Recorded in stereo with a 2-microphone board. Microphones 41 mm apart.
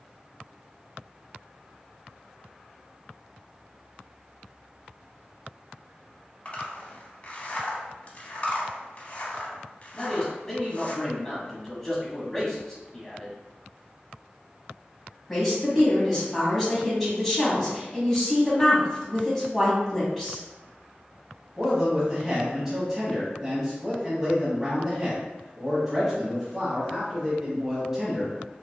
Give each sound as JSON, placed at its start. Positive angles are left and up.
{"t": 6.5, "sound": "a zipper", "side_deg": 35, "distance_m": 0.7}
{"t": 9.9, "sound": "a man speaking", "side_deg": 10, "distance_m": 1.1}
{"t": 15.3, "sound": "a woman speaking", "side_deg": 0, "distance_m": 1.4}
{"t": 21.6, "sound": "a man speaking", "side_deg": -15, "distance_m": 1.0}